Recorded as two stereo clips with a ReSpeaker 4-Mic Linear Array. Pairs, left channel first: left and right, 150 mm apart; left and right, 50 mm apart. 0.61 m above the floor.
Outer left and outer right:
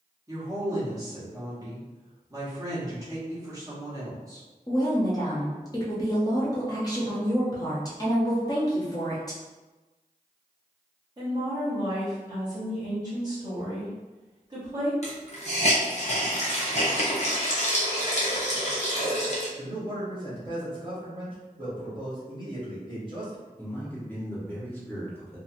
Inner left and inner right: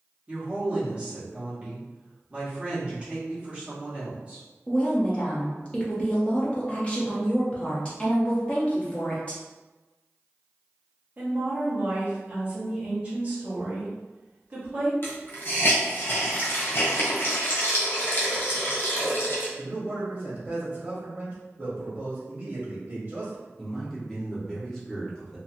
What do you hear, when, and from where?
0.3 s a woman speaking: 25° right (ahead or behind), 1.1 m
4.7 s a woman speaking: 25° left (ahead or behind), 0.6 m
11.2 s a woman speaking: 25° right (ahead or behind), 1.1 m
15.0 s a hiss: 50° left (ahead or behind), 0.8 m
19.6 s a man speaking: 30° right (ahead or behind), 0.9 m
23.6 s a man speaking: 10° left (ahead or behind), 0.9 m